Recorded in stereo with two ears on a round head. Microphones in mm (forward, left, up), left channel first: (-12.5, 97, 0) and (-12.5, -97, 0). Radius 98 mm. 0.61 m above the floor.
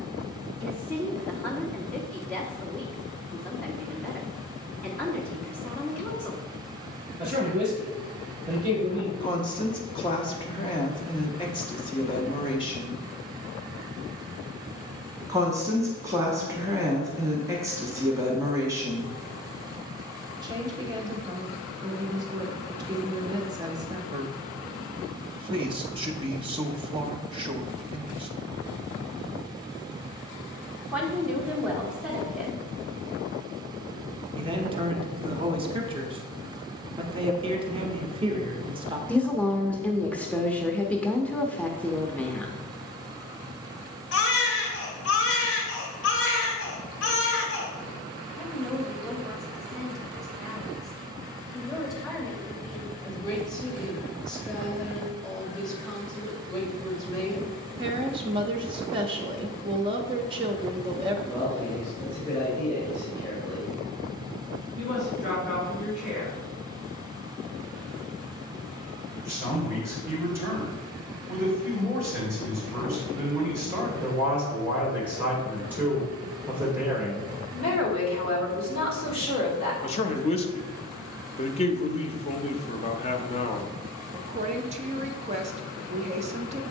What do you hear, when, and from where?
0.6 s a woman speaking: 5° left (ahead or behind), 1.3 m
7.2 s a man speaking: 35° right (ahead or behind), 1.9 m
9.2 s a woman speaking: 25° left (ahead or behind), 1.1 m
15.3 s a woman speaking: 15° right (ahead or behind), 0.9 m
20.4 s a woman speaking: 20° right (ahead or behind), 1.2 m
24.1 s a man speaking: 25° right (ahead or behind), 0.6 m
30.9 s a woman speaking: 5° right (ahead or behind), 1.8 m
34.4 s a man speaking: 25° right (ahead or behind), 0.9 m
39.1 s a woman speaking: 5° left (ahead or behind), 0.8 m
44.1 s a baby crying: 55° left (ahead or behind), 1.5 m
48.4 s a woman speaking: 15° left (ahead or behind), 2 m
53.0 s a woman speaking: 20° left (ahead or behind), 2.0 m
57.8 s a woman speaking: 25° right (ahead or behind), 0.6 m
61.3 s a man speaking: 15° left (ahead or behind), 2 m
64.8 s a woman speaking: 30° left (ahead or behind), 3 m
69.2 s a man speaking: 15° right (ahead or behind), 3 m
74.0 s a man speaking: 10° right (ahead or behind), 2.0 m
77.5 s a woman speaking: 25° left (ahead or behind), 2.5 m
79.8 s a man speaking: 30° left (ahead or behind), 0.7 m
84.1 s a woman speaking: 30° right (ahead or behind), 0.7 m